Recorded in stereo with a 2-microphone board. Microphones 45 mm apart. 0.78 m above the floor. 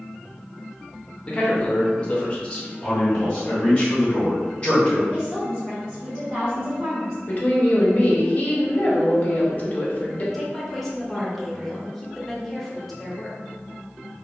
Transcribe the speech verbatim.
The caterpillar was the first to speak. On impulse, I reached for the door, jerked it They open. sold this breakfast food to thousands of farmers. Between you and me, he never will be able to do it for da- Take my place in the barn, Gabriel, and keep the men carefully to their work.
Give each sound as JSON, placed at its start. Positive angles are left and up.
{"t": 1.3, "sound": "a man speaking", "side_deg": 25, "distance_m": 0.5}
{"t": 2.8, "sound": "a man speaking", "side_deg": 25, "distance_m": 0.8}
{"t": 5.1, "sound": "a woman speaking", "side_deg": -15, "distance_m": 1.3}
{"t": 7.3, "sound": "a woman speaking", "side_deg": 35, "distance_m": 0.6}
{"t": 10.3, "sound": "a woman speaking", "side_deg": 5, "distance_m": 0.6}